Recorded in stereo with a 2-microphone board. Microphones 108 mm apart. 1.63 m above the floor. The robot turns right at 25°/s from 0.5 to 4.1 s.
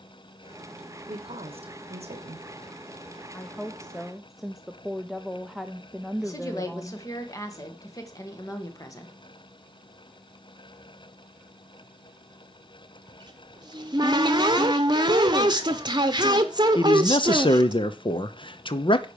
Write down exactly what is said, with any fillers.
We paused, uncertain. I hope so, since the poor devil hadn't been under very long. Acidulate with sulfuric acid to fix any ammonia present. It is necessary, therefore, to rec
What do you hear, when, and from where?
1.1 s a woman speaking: 110° right, 0.9 m; by 2.5 s 75° right, 0.9 m
3.3 s a woman speaking: 20° left (ahead or behind), 0.6 m; by 7.0 s centre (ahead or behind), 0.6 m
6.2 s a woman speaking: 30° left (ahead or behind), 1.7 m
13.1 s a cupboard door: 40° right (ahead or behind), 0.9 m
16.8 s a man speaking: 50° left (ahead or behind), 0.7 m